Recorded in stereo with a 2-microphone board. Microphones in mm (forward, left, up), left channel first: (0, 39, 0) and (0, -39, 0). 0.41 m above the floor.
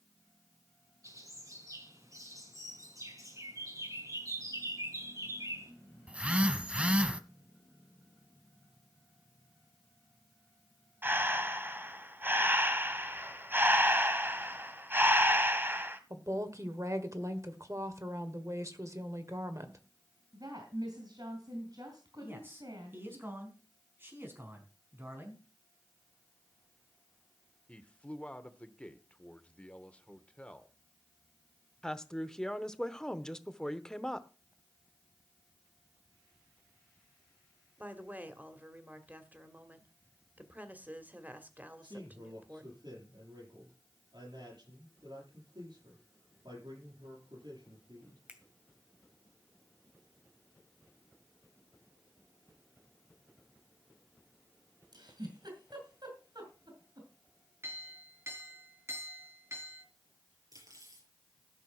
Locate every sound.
1.0 s a bird: 45° right (ahead or behind), 5 m
6.1 s a phone buzzing: 15° right (ahead or behind), 0.9 m
11.0 s breathing: 30° right (ahead or behind), 1.7 m
16.1 s a woman speaking: 40° right (ahead or behind), 1.5 m
20.3 s a woman speaking: 65° right (ahead or behind), 3 m
22.2 s a man speaking: 30° right (ahead or behind), 4.5 m
27.7 s a man speaking: 20° left (ahead or behind), 1.1 m
31.8 s a woman speaking: 10° left (ahead or behind), 0.8 m
37.8 s a woman speaking: 20° right (ahead or behind), 1.7 m
41.8 s a man speaking: 80° right, 9 m
48.3 s a finger snap: 15° right (ahead or behind), 2 m
54.9 s a giggle: 75° right (ahead or behind), 5 m
57.6 s a clink: 35° right (ahead or behind), 3.5 m
60.5 s cutlery clinking: 55° right (ahead or behind), 5.5 m